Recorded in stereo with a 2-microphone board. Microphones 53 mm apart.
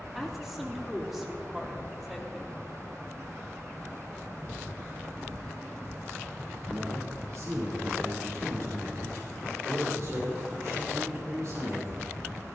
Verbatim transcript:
Ask some tools for partner setting. Ja, sì, potrebbe essere interessante. Io so se faccio sempre come si muove.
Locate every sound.
0.1 s a woman speaking: 5° right (ahead or behind), 3 m
6.6 s a man speaking: 65° right (ahead or behind), 4 m